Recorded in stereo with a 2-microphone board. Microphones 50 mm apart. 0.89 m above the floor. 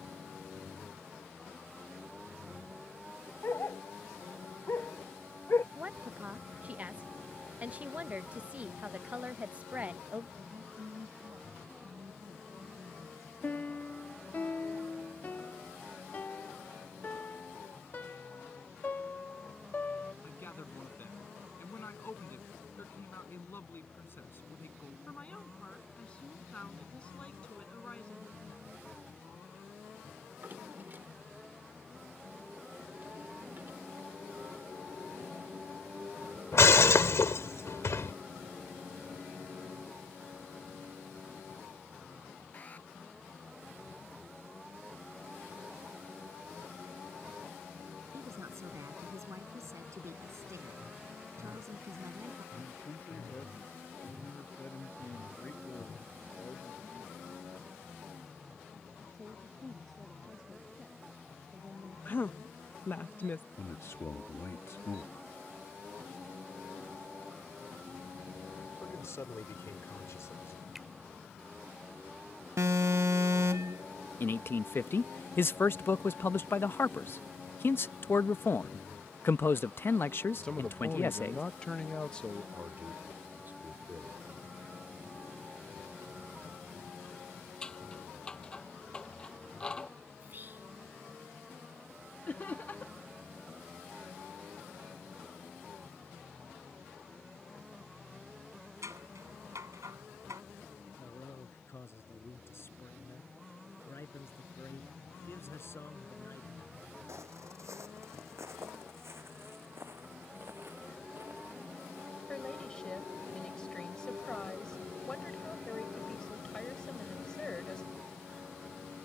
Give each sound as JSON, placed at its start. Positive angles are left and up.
{"t": 3.4, "sound": "a dog barking", "side_deg": 45}
{"t": 5.8, "sound": "a woman speaking", "side_deg": -30}
{"t": 10.4, "sound": "a woman speaking", "side_deg": -70}
{"t": 13.4, "sound": "a piano", "side_deg": 35}
{"t": 20.2, "sound": "a man speaking", "side_deg": 50}
{"t": 25.1, "sound": "a woman speaking", "side_deg": 25}
{"t": 30.3, "sound": "a drawer", "side_deg": -40}
{"t": 36.5, "sound": "breaking glass", "side_deg": 70}
{"t": 42.5, "sound": "an alarm", "side_deg": 30}
{"t": 48.1, "sound": "a woman speaking", "side_deg": -70}
{"t": 52.5, "sound": "a man speaking", "side_deg": 40}
{"t": 59.1, "sound": "a woman speaking", "side_deg": 0}
{"t": 62.0, "sound": "a woman speaking", "side_deg": 35}
{"t": 63.6, "sound": "a man speaking", "side_deg": 60}
{"t": 68.8, "sound": "a man speaking", "side_deg": 65}
{"t": 70.8, "sound": "a finger snap", "side_deg": 0}
{"t": 72.6, "sound": "an alarm", "side_deg": -65}
{"t": 74.2, "sound": "a man speaking", "side_deg": 45}
{"t": 80.4, "sound": "a man speaking", "side_deg": 20}
{"t": 82.5, "sound": "a man speaking", "side_deg": -40}
{"t": 87.6, "sound": "scissors", "side_deg": 20}
{"t": 90.2, "sound": "whispering", "side_deg": -40}
{"t": 92.3, "sound": "laughter", "side_deg": 40}
{"t": 98.8, "sound": "scissors", "side_deg": -85}
{"t": 101.0, "sound": "a man speaking", "side_deg": 55}
{"t": 107.1, "sound": "footsteps", "side_deg": -65}
{"t": 112.3, "sound": "a woman speaking", "side_deg": 15}